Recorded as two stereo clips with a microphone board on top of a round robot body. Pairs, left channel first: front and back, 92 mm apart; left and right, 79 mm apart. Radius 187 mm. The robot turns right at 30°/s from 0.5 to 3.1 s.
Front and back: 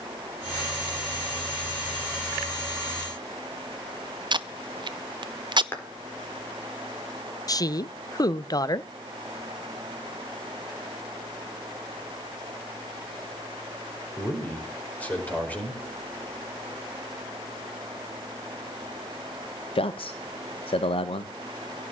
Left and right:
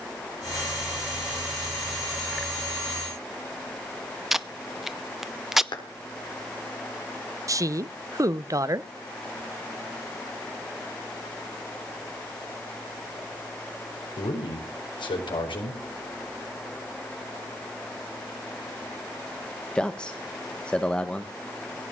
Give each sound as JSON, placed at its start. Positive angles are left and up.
{"t": 4.3, "sound": "tape being pulled", "azimuth_deg": -175, "distance_m": 1.1}
{"t": 5.7, "sound": "a clap", "azimuth_deg": 65, "distance_m": 4.0}
{"t": 7.5, "sound": "a woman speaking", "azimuth_deg": -45, "distance_m": 0.8}
{"t": 14.2, "sound": "a man speaking", "azimuth_deg": 75, "distance_m": 4.5}
{"t": 19.8, "sound": "a man speaking", "azimuth_deg": 10, "distance_m": 0.9}